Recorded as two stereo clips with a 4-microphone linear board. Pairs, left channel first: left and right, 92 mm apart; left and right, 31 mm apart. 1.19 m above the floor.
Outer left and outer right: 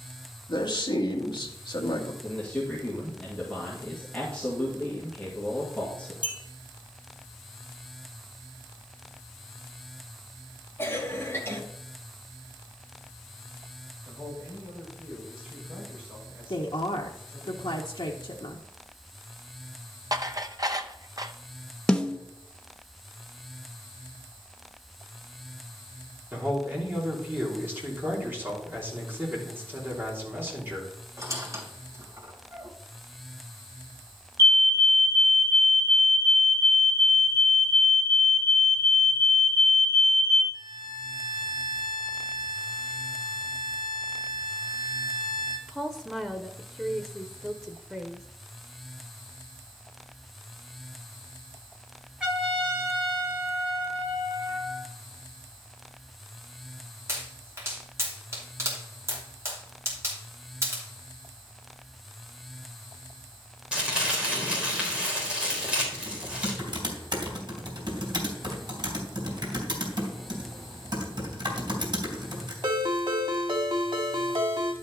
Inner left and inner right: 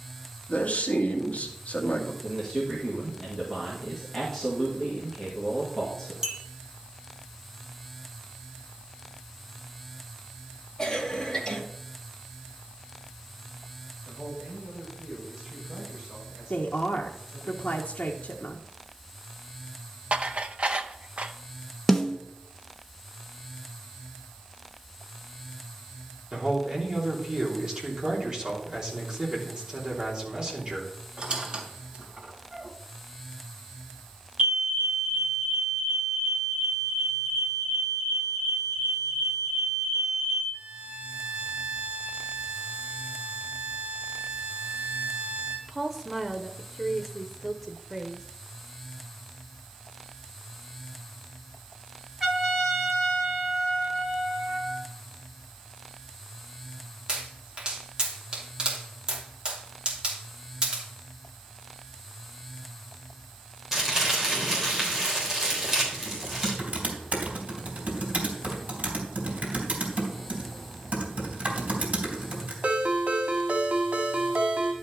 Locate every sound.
0.5 s a man speaking: 55° left (ahead or behind), 1.7 m
2.2 s a man speaking: 15° left (ahead or behind), 2 m
6.2 s a clink: 15° right (ahead or behind), 1.3 m
10.8 s a cough: 25° left (ahead or behind), 2 m
14.0 s a man speaking: 10° right (ahead or behind), 5.5 m
16.5 s a woman speaking: 70° left (ahead or behind), 1.0 m
20.1 s dishes clattering: 45° right (ahead or behind), 0.6 m
21.9 s a snare drum: 10° left (ahead or behind), 0.9 m
26.3 s a man speaking: 25° right (ahead or behind), 3 m
31.2 s a squeak: 35° right (ahead or behind), 3 m
34.4 s a fire alarm: 35° right (ahead or behind), 2.5 m
40.5 s a violin: 55° right (ahead or behind), 1.4 m
45.7 s a woman speaking: 10° right (ahead or behind), 0.7 m
52.2 s a trumpet: 10° right (ahead or behind), 4 m
57.1 s a pop: 30° right (ahead or behind), 3 m
63.7 s crumpling: 10° right (ahead or behind), 4 m
65.9 s typing on a keyboard: 50° right (ahead or behind), 3.5 m
72.6 s a ringtone: 60° right (ahead or behind), 1.9 m